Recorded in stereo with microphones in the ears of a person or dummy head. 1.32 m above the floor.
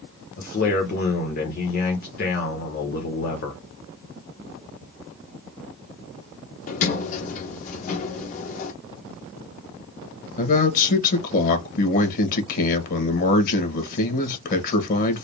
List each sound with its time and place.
0.4 s a man speaking: 50° left (ahead or behind), 1.2 m
6.7 s a sliding door: 50° left (ahead or behind), 0.9 m
10.4 s a man speaking: 50° left (ahead or behind), 1.5 m